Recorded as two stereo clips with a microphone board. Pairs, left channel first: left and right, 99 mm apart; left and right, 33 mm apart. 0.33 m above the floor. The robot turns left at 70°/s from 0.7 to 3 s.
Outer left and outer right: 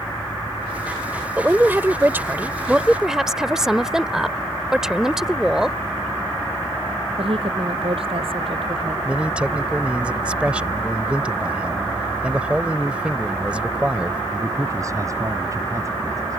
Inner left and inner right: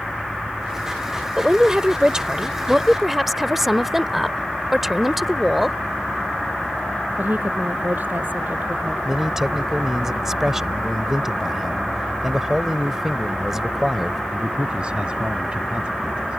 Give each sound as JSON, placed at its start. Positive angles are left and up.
{"t": 1.4, "sound": "a woman speaking", "side_deg": -15}
{"t": 7.2, "sound": "a woman speaking", "side_deg": -60}
{"t": 9.1, "sound": "a man speaking", "side_deg": -10}
{"t": 14.3, "sound": "a man speaking", "side_deg": -30}